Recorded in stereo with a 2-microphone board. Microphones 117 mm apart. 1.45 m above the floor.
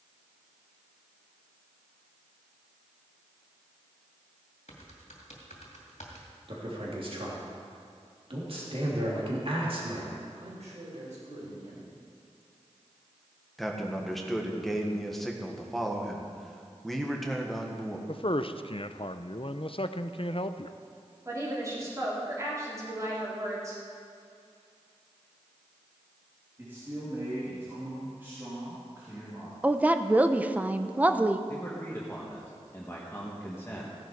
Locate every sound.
4.7 s typing on a keyboard: 85° left, 2.5 m
6.5 s a man speaking: 55° right (ahead or behind), 3 m
10.3 s a man speaking: 85° right, 5 m
13.6 s a man speaking: centre (ahead or behind), 1.5 m
18.1 s a man speaking: 50° left (ahead or behind), 0.5 m
21.2 s a woman speaking: 30° right (ahead or behind), 3.5 m
26.6 s a man speaking: 20° right (ahead or behind), 3 m
29.6 s a woman speaking: 15° right (ahead or behind), 0.6 m
31.5 s a man speaking: 20° left (ahead or behind), 1.5 m